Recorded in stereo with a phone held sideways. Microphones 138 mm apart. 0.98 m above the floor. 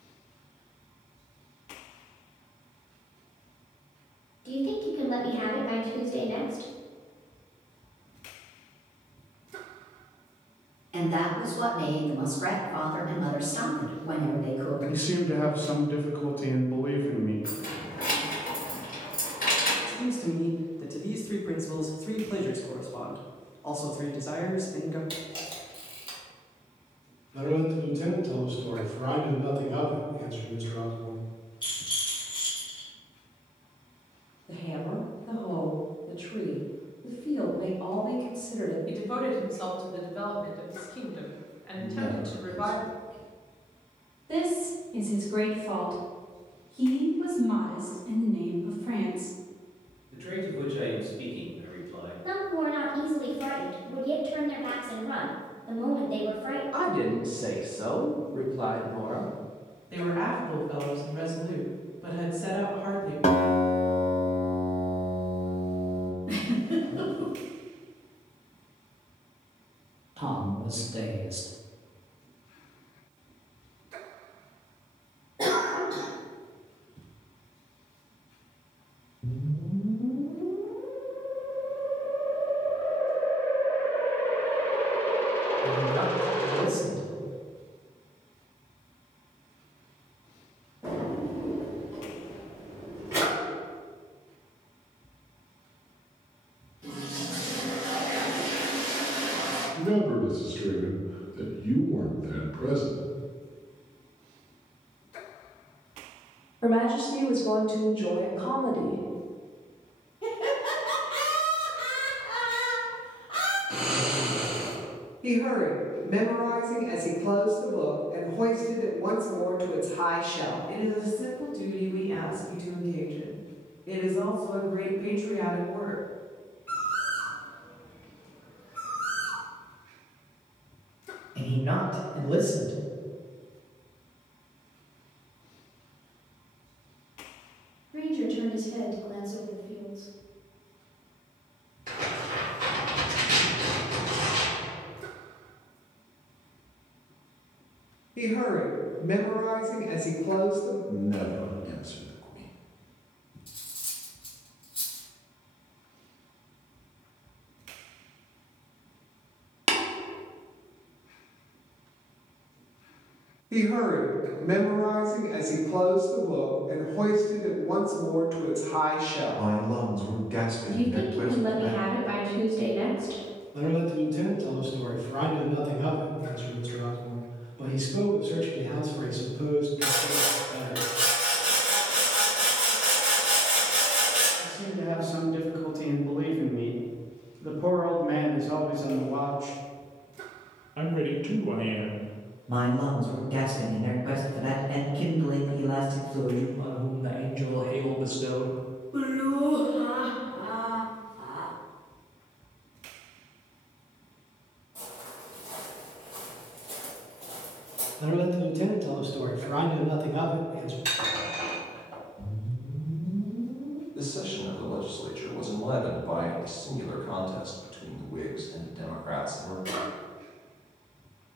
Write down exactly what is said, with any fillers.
Do you think you can let me have it by Tuesday next? And that was what made the muskrat father and mother stop it whenever they could. They seem to have some difficulty in believing me. It seems to me that to these three principles, three pleasures correspond. Also three desires and go. Better let the lieutenant tell the story, for I know nothing of it, answered Mister Osborne. The hammer, the hoe, the tree, the field may all be considered. He devoted himself to the development of his kingdom and attempted to revive it. This is his great fault. He was modest in the name of France. The trait of which I am speaking, I replied. Some who are not easily frightened would yet turn their backs and run the moment they were frightened. I didn't say so, replied Nora. They were affable fellows and resolute, but had set out hardly. Tom was dazed. Remember, Missus Draven, that you weren't then present. Her Majesty was going to enjoy a comedy. He hurried, memorizing as he closed the book and hoisted it once more to its high shelf. It is a simple duty we ask you to engage in. It is also a great patriotic work. And he knocked and listened. Ranger turned his head to glance over the fields. He hurried, memorizing as he closed them. Never, answered the queen. He hurried, memorizing as he closed the book and hoisted it once more to its high shelf. My lungs were gasping. Do you think you can let me have it by Tuesday next? Let her let the lieutenant tell the story, for I know nothing of it, answered Mister Osborne. But he spoke of searching the house for a supposed better. I seem to have some difficulty in believing me. The poor old man is always on the watch. I'm ready too, I am. My lungs were gasping in their quest for that enkindling elastic fluid on whom the angel hail bestowed. Let her let the lieutenant tell the story, for I know nothing of it, answered. This session of the legislature was enlivened by a singular contest between the Whigs and the Democrats.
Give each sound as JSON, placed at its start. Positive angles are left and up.
{"t": 4.5, "sound": "a woman speaking", "side_deg": 60, "distance_m": 0.9}
{"t": 10.9, "sound": "a woman speaking", "side_deg": -60, "distance_m": 1.8}
{"t": 14.9, "sound": "a man speaking", "side_deg": 15, "distance_m": 0.6}
{"t": 17.4, "sound": "keys jangling", "side_deg": 85, "distance_m": 0.8}
{"t": 19.9, "sound": "a man speaking", "side_deg": 20, "distance_m": 0.6}
{"t": 25.1, "sound": "a camera shutter", "side_deg": -40, "distance_m": 0.8}
{"t": 27.3, "sound": "a man speaking", "side_deg": -50, "distance_m": 1.1}
{"t": 31.6, "sound": "a rattle", "side_deg": 35, "distance_m": 0.8}
{"t": 34.5, "sound": "a woman speaking", "side_deg": 30, "distance_m": 0.8}
{"t": 38.9, "sound": "a woman speaking", "side_deg": 5, "distance_m": 0.8}
{"t": 41.8, "sound": "a man speaking", "side_deg": -15, "distance_m": 1.4}
{"t": 44.3, "sound": "a woman speaking", "side_deg": -40, "distance_m": 1.9}
{"t": 50.1, "sound": "a man speaking", "side_deg": -50, "distance_m": 1.3}
{"t": 52.2, "sound": "a woman speaking", "side_deg": -35, "distance_m": 0.8}
{"t": 56.7, "sound": "a woman speaking", "side_deg": -35, "distance_m": 0.8}
{"t": 59.9, "sound": "a woman speaking", "side_deg": -15, "distance_m": 1.3}
{"t": 63.2, "sound": "a guitar", "side_deg": 50, "distance_m": 0.8}
{"t": 66.3, "sound": "a giggle", "side_deg": -65, "distance_m": 1.6}
{"t": 70.2, "sound": "a man speaking", "side_deg": -45, "distance_m": 0.8}
{"t": 75.4, "sound": "a cough", "side_deg": -35, "distance_m": 1.6}
{"t": 79.2, "sound": "a whoosh", "side_deg": 15, "distance_m": 0.5}
{"t": 85.6, "sound": "a man speaking", "side_deg": -35, "distance_m": 1.3}
{"t": 90.8, "sound": "a drawer", "side_deg": -20, "distance_m": 1.1}
{"t": 96.8, "sound": "a toilet flushing", "side_deg": -25, "distance_m": 1.8}
{"t": 99.8, "sound": "a man speaking", "side_deg": -5, "distance_m": 1.3}
{"t": 106.6, "sound": "a woman speaking", "side_deg": 35, "distance_m": 1.1}
{"t": 110.2, "sound": "laughter", "side_deg": 35, "distance_m": 0.9}
{"t": 113.7, "sound": "snoring", "side_deg": -5, "distance_m": 0.6}
{"t": 115.2, "sound": "a woman speaking", "side_deg": -70, "distance_m": 1.5}
{"t": 120.7, "sound": "a woman speaking", "side_deg": 10, "distance_m": 1.0}
{"t": 126.7, "sound": "a bird", "side_deg": 15, "distance_m": 0.5}
{"t": 131.3, "sound": "a man speaking", "side_deg": -50, "distance_m": 2.0}
{"t": 137.9, "sound": "a woman speaking", "side_deg": -60, "distance_m": 1.8}
{"t": 141.9, "sound": "tearing paper", "side_deg": -75, "distance_m": 1.5}
{"t": 148.2, "sound": "a woman speaking", "side_deg": 65, "distance_m": 0.6}
{"t": 150.9, "sound": "a man speaking", "side_deg": 20, "distance_m": 0.6}
{"t": 153.5, "sound": "cutlery clinking", "side_deg": 40, "distance_m": 0.7}
{"t": 159.7, "sound": "tapping", "side_deg": -50, "distance_m": 0.5}
{"t": 163.5, "sound": "a woman speaking", "side_deg": -20, "distance_m": 0.8}
{"t": 169.3, "sound": "a man speaking", "side_deg": -5, "distance_m": 1.0}
{"t": 170.7, "sound": "a woman speaking", "side_deg": -15, "distance_m": 1.3}
{"t": 173.5, "sound": "a man speaking", "side_deg": -60, "distance_m": 1.1}
{"t": 179.8, "sound": "sawing", "side_deg": -10, "distance_m": 1.0}
{"t": 184.4, "sound": "a man speaking", "side_deg": -25, "distance_m": 0.7}
{"t": 190.8, "sound": "a man speaking", "side_deg": -65, "distance_m": 0.6}
{"t": 192.5, "sound": "a man speaking", "side_deg": -35, "distance_m": 0.8}
{"t": 196.6, "sound": "a man speaking", "side_deg": -70, "distance_m": 0.8}
{"t": 198.9, "sound": "laughter", "side_deg": -35, "distance_m": 0.7}
{"t": 204.8, "sound": "footsteps", "side_deg": -20, "distance_m": 1.6}
{"t": 208.0, "sound": "a man speaking", "side_deg": -50, "distance_m": 0.6}
{"t": 210.8, "sound": "dishes clattering", "side_deg": -60, "distance_m": 1.5}
{"t": 212.2, "sound": "a whoosh", "side_deg": -45, "distance_m": 1.4}
{"t": 213.9, "sound": "a man speaking", "side_deg": 35, "distance_m": 0.9}
{"t": 219.7, "sound": "a drawer", "side_deg": -65, "distance_m": 1.2}